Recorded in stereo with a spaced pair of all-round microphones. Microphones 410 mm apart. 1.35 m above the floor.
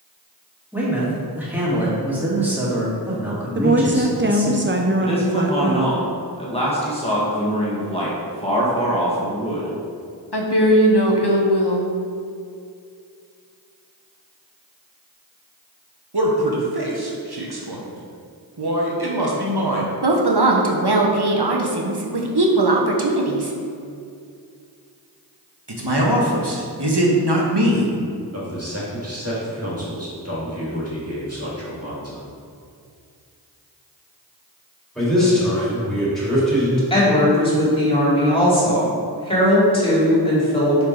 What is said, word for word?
Weymouth, a hamlet, was in the suburb of Melcombe The boy Regis sat in down Sydney. beside her on the This went flat on and rock. on. At last he saw a glimmering of light, far, far off in the wood. I bear you no ill will. What a pretty face, she exclaimed. Why, it must be mine. Both belong to well-paid artisans with equal opportunities. It's my office, is it not me? Of the second set of counsels, Don Quixote gave Sancho Panza. By this time we had drifted into... Edward was with the army also. Harold, too, and Philip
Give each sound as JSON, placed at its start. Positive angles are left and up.
{"t": 0.7, "sound": "a man speaking", "side_deg": -5, "distance_m": 2.5}
{"t": 3.5, "sound": "a woman speaking", "side_deg": -30, "distance_m": 0.5}
{"t": 5.0, "sound": "a man speaking", "side_deg": 15, "distance_m": 1.7}
{"t": 10.3, "sound": "a woman speaking", "side_deg": 70, "distance_m": 1.1}
{"t": 16.1, "sound": "a man speaking", "side_deg": -65, "distance_m": 1.1}
{"t": 20.0, "sound": "a woman speaking", "side_deg": -70, "distance_m": 1.1}
{"t": 25.7, "sound": "a man speaking", "side_deg": -75, "distance_m": 1.5}
{"t": 28.3, "sound": "a man speaking", "side_deg": -35, "distance_m": 2.5}
{"t": 35.0, "sound": "a man speaking", "side_deg": 0, "distance_m": 3.0}
{"t": 36.9, "sound": "a woman speaking", "side_deg": 15, "distance_m": 2.5}